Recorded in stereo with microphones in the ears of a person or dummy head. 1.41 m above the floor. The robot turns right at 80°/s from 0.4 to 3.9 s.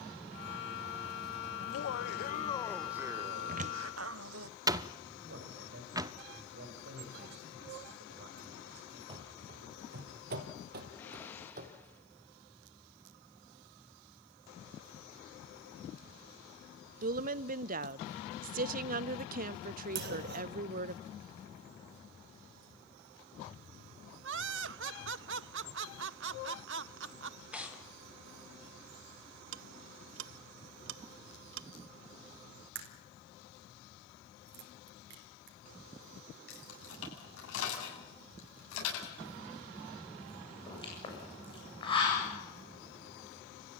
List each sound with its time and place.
1.6 s laughter: 85° left, 1.5 m; by 4.5 s 90° right, 1.5 m
3.5 s a cupboard door: 45° right (ahead or behind), 0.9 m; by 6.1 s 15° right (ahead or behind), 0.9 m
5.2 s a man speaking: 65° right (ahead or behind), 5.5 m
9.1 s running footsteps: 25° right (ahead or behind), 2.5 m; by 11.7 s 45° right (ahead or behind), 3.5 m
10.9 s a whoosh: 20° left (ahead or behind), 1.5 m
17.0 s a woman speaking: 40° right (ahead or behind), 0.7 m
19.9 s a clunk: 65° right (ahead or behind), 2.5 m
24.2 s laughter: 65° right (ahead or behind), 0.8 m
27.5 s tearing paper: centre (ahead or behind), 4.5 m
29.5 s ticking: 65° right (ahead or behind), 0.7 m
32.8 s a crack: 70° right (ahead or behind), 4 m
36.5 s keys jangling: 85° left, 8.5 m
40.7 s a pop: 20° left (ahead or behind), 7.5 m